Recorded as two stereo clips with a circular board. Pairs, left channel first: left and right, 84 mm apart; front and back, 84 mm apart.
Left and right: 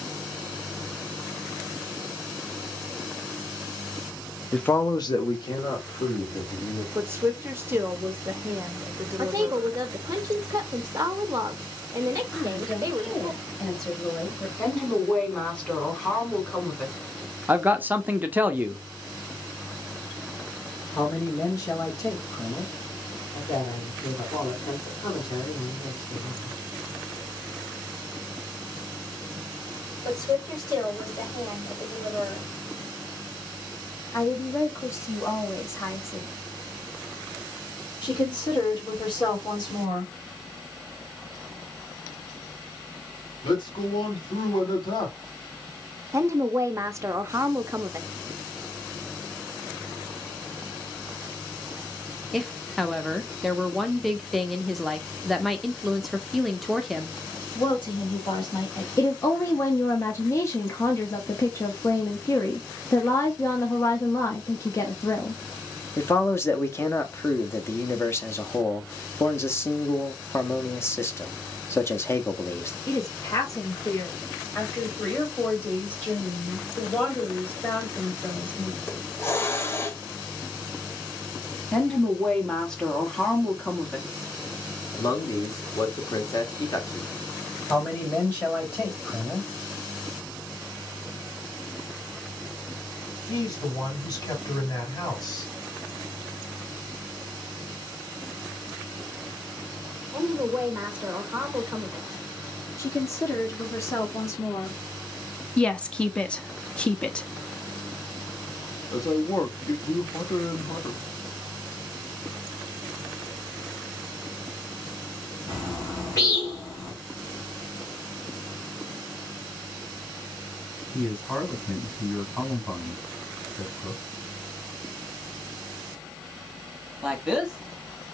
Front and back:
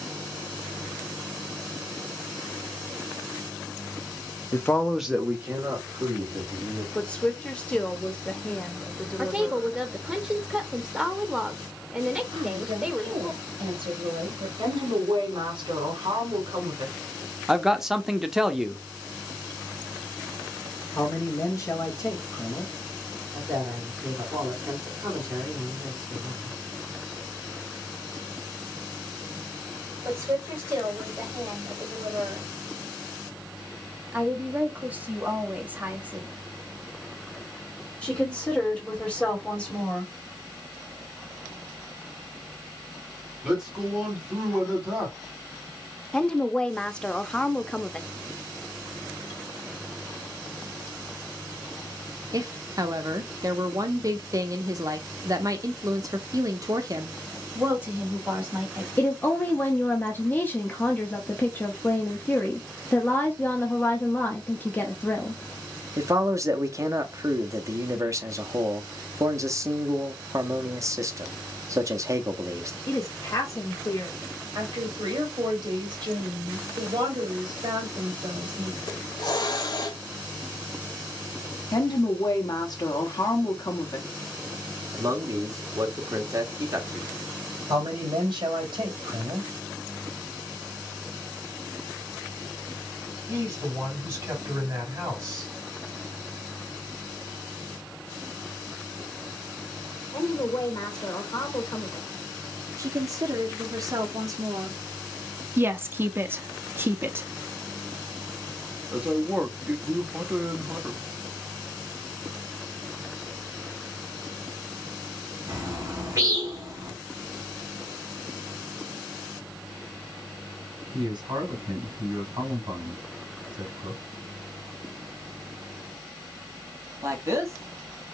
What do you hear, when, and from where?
4.5 s a man speaking: 5° left, 0.6 m; by 6.8 s 120° left, 3 m
7.0 s a woman speaking: 65° right, 0.8 m
9.2 s a woman speaking: 100° right, 0.6 m
12.3 s a woman speaking: 170° left, 2.5 m
14.6 s a woman speaking: 165° left, 2.5 m
17.5 s a man speaking: 105° right, 0.6 m
20.9 s a man speaking: 45° left, 1.5 m
23.3 s a man speaking: 100° left, 2 m
30.1 s a woman speaking: 125° left, 3 m
34.1 s a woman speaking: 120° left, 1.1 m
38.0 s a woman speaking: 75° left, 2 m
43.4 s a man speaking: 100° left, 2.5 m
46.1 s a woman speaking: 70° right, 0.6 m
52.3 s a woman speaking: straight behind, 0.6 m
57.5 s a woman speaking: 110° left, 2 m
59.0 s a woman speaking: 55° left, 0.8 m
66.0 s a man speaking: 140° left, 0.8 m
72.9 s a woman speaking: 45° left, 1.5 m
74.5 s a woman speaking: 155° left, 2.5 m
78.9 s a hiss: 30° left, 0.7 m
81.7 s a woman speaking: 10° left, 1.4 m
84.9 s a man speaking: 135° left, 1.3 m
87.7 s a man speaking: 155° left, 2.5 m
93.3 s a man speaking: 125° left, 3.5 m
100.1 s a woman speaking: 20° right, 1.5 m
102.8 s a woman speaking: 140° left, 1.3 m
105.6 s a woman speaking: 155° left, 0.6 m
108.9 s a man speaking: 115° left, 0.9 m
115.5 s a bird: 130° left, 2.5 m
120.9 s a man speaking: 160° left, 3 m
127.0 s a man speaking: 165° right, 1.2 m